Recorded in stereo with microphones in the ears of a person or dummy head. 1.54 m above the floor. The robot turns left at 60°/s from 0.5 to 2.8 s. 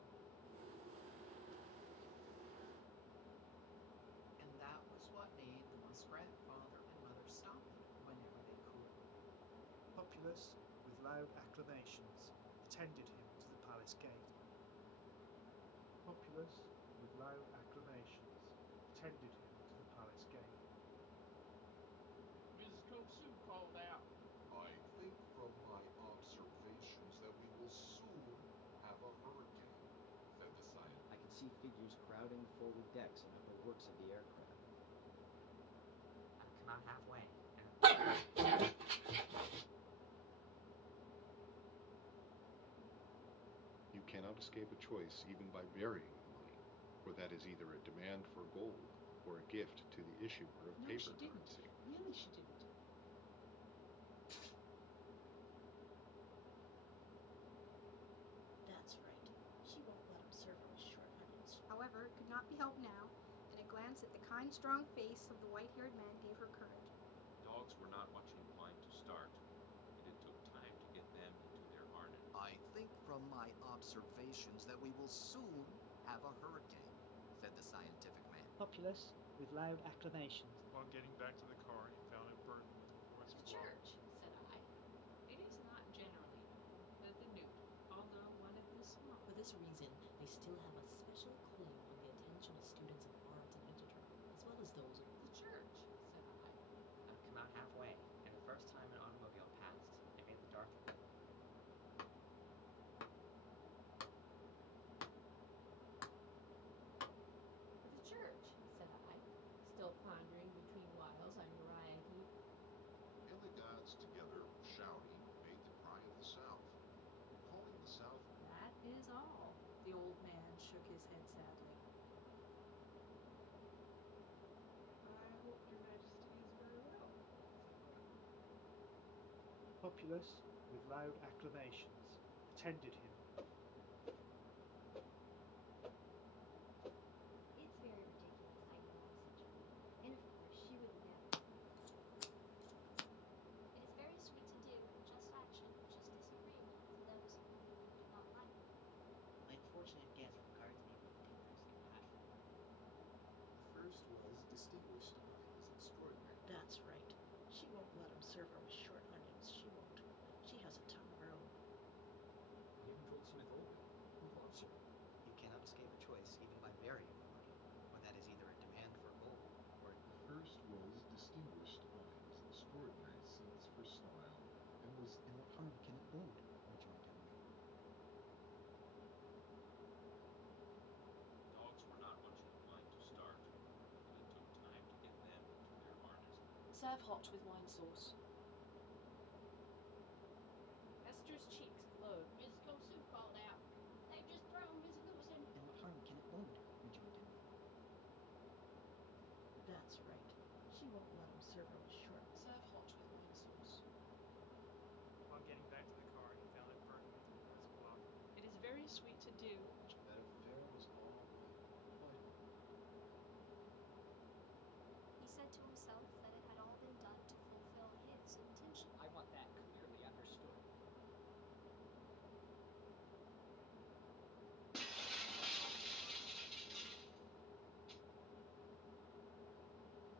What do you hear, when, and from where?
4.4 s a woman speaking: 40° left (ahead or behind), 1.7 m
10.0 s a man speaking: 90° right, 0.7 m
16.1 s a man speaking: 20° right (ahead or behind), 0.8 m
22.5 s a woman speaking: 5° right (ahead or behind), 1.1 m
24.5 s a man speaking: 35° right (ahead or behind), 1.3 m
31.1 s a man speaking: 60° left (ahead or behind), 0.6 m
36.4 s a man speaking: 80° right, 1.0 m
37.8 s a dog barking: 35° right (ahead or behind), 1.4 m
43.9 s a man speaking: 5° left (ahead or behind), 0.8 m
50.8 s a woman speaking: 65° left (ahead or behind), 1.7 m
54.3 s tearing paper: 50° left (ahead or behind), 2.5 m
58.6 s a woman speaking: 65° left (ahead or behind), 3 m
61.7 s a woman speaking: 75° left (ahead or behind), 0.8 m
67.4 s a man speaking: 70° left (ahead or behind), 1.0 m
72.3 s a man speaking: 75° left (ahead or behind), 0.6 m
78.6 s a man speaking: 20° right (ahead or behind), 0.6 m
80.7 s a man speaking: 75° left (ahead or behind), 0.6 m
83.3 s a woman speaking: 70° left (ahead or behind), 3 m
85.3 s a woman speaking: 85° left, 2 m
89.3 s a woman speaking: 75° left (ahead or behind), 1.3 m
95.1 s a woman speaking: 75° right (ahead or behind), 0.9 m
97.1 s a man speaking: 50° right (ahead or behind), 1.0 m
100.9 s chopping: 55° left (ahead or behind), 1.4 m
107.8 s a woman speaking: 50° right (ahead or behind), 0.8 m
113.3 s a man speaking: 75° left (ahead or behind), 1.4 m
118.4 s a woman speaking: 70° left (ahead or behind), 1.5 m
125.0 s a woman speaking: 55° left (ahead or behind), 1.6 m
129.8 s a man speaking: centre (ahead or behind), 0.8 m
133.4 s a whoosh: 5° left (ahead or behind), 0.6 m
137.6 s a woman speaking: 55° left (ahead or behind), 1.4 m
141.3 s scissors: 50° left (ahead or behind), 0.6 m
143.7 s a woman speaking: 75° left (ahead or behind), 1.6 m
149.5 s a man speaking: 55° left (ahead or behind), 2.5 m
153.6 s a man speaking: 60° left (ahead or behind), 1.9 m
156.4 s a woman speaking: 10° left (ahead or behind), 1.4 m
162.8 s a man speaking: 80° left, 1.7 m
165.2 s a man speaking: 80° left, 1.0 m
170.1 s a man speaking: 5° right (ahead or behind), 1.3 m
175.3 s a man speaking: 15° right (ahead or behind), 0.6 m
181.5 s a man speaking: 75° left (ahead or behind), 2.5 m
186.7 s a woman speaking: 20° left (ahead or behind), 1.1 m
191.0 s a woman speaking: 30° left (ahead or behind), 0.7 m
192.3 s a woman speaking: 65° left (ahead or behind), 2.0 m
195.6 s a man speaking: 20° right (ahead or behind), 1.1 m
199.6 s a woman speaking: 50° left (ahead or behind), 1.3 m
202.3 s a woman speaking: 60° left (ahead or behind), 2.5 m
205.3 s a man speaking: 50° left (ahead or behind), 0.9 m
208.3 s a woman speaking: 60° left (ahead or behind), 1.0 m
210.0 s a man speaking: 75° left (ahead or behind), 2.5 m
215.2 s a woman speaking: 75° right (ahead or behind), 1.0 m
219.0 s a man speaking: 25° left (ahead or behind), 1.3 m
224.7 s breaking glass: 5° left (ahead or behind), 1.2 m